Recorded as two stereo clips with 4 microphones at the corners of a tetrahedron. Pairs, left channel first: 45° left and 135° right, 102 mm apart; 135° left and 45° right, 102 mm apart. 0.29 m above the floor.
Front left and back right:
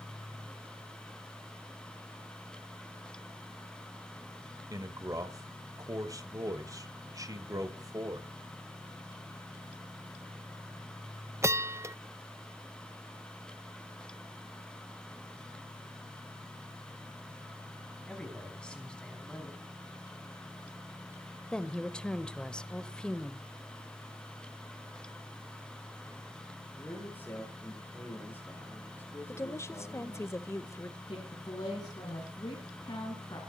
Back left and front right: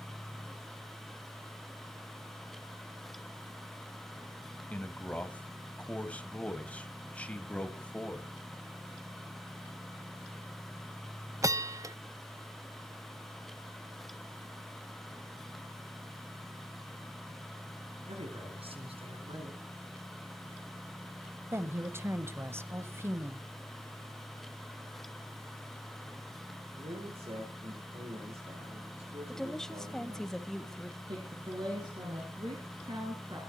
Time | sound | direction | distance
4.7 | a man speaking | 155° right | 1.4 m
11.4 | a bell | 85° right | 0.5 m
18.1 | a man speaking | 35° right | 3.5 m
21.5 | a woman speaking | 25° right | 0.9 m
26.8 | a man speaking | 25° right | 8 m
29.3 | a woman speaking | 55° left | 0.9 m
31.1 | a woman speaking | 5° right | 4 m